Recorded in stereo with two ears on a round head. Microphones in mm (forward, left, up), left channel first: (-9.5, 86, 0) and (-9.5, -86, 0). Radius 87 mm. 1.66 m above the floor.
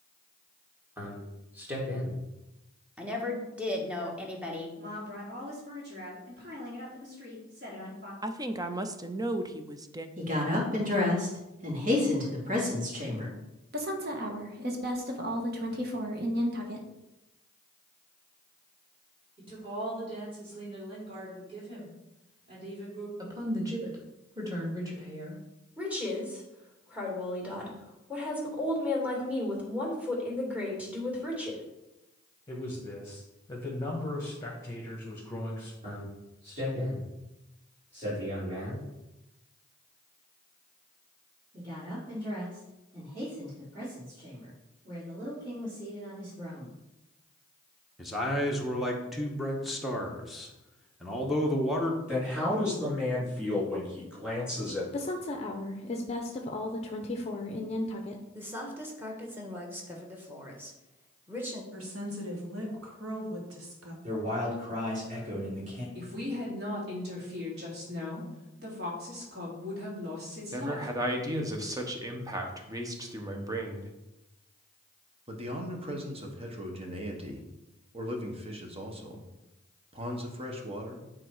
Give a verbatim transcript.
I never did know anybody. Mom brought all his furniture out and piling it up in the street, set it on fire. I think I must have knowed he was dead. He got up and dressed and hastened to the presence chamber. The sunset hour is best of all the twenty-four in Nantucket. He took all the dances Lena Lingard would give him, and even grew upon the gibbet, returned Richard Hare. Riches? Cried Wally Dodd. What has an old man like me with one foot in the grave to do with riches? It was this, that the number of spectators was growing. Um, step in, said the young man. He got up and dressed and hastened to the presence chamber, where the little king was seated on his throne. His eyes were like two bright stars, and although the water... Then how does the man feel when he glances at... The sunset hour is best of all the twenty-four in Nantucket. The softest carpets and rugs covered the floors. Rich and her sensitive lip curled with disgust. Their wild cries echoed in the camp. If we had not interfered just now, the fox's cub would have lost its life. Never had ideas of such impact raced through my brain. But the omnipresence of heterogeneity, or living fishes also, ponds of fresh water,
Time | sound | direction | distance
1.0 | a man speaking | 10° right (ahead or behind) | 2 m
3.0 | a woman speaking | 5° right (ahead or behind) | 1.4 m
4.8 | a woman speaking | 50° right (ahead or behind) | 3.5 m
8.2 | a woman speaking | 20° right (ahead or behind) | 0.6 m
10.2 | a woman speaking | 45° right (ahead or behind) | 3 m
13.7 | a woman speaking | 50° right (ahead or behind) | 1.3 m
19.4 | a woman speaking | 30° right (ahead or behind) | 4 m
23.2 | a woman speaking | 20° right (ahead or behind) | 2.5 m
25.8 | a woman speaking | 10° right (ahead or behind) | 2.5 m
32.5 | a man speaking | 15° left (ahead or behind) | 1.6 m
35.8 | a man speaking | 35° right (ahead or behind) | 4.5 m
41.5 | a woman speaking | 45° right (ahead or behind) | 4 m
48.0 | a man speaking | centre (ahead or behind) | 1.1 m
52.1 | a man speaking | 5° right (ahead or behind) | 3.5 m
54.9 | a woman speaking | 35° left (ahead or behind) | 0.6 m
58.4 | a woman speaking | 10° right (ahead or behind) | 1.4 m
61.7 | a woman speaking | 80° right | 2.5 m
64.0 | a man speaking | 40° right (ahead or behind) | 4.5 m
66.0 | a woman speaking | 55° right (ahead or behind) | 3 m
70.5 | a man speaking | 20° right (ahead or behind) | 1.1 m
75.3 | a man speaking | 30° right (ahead or behind) | 1.3 m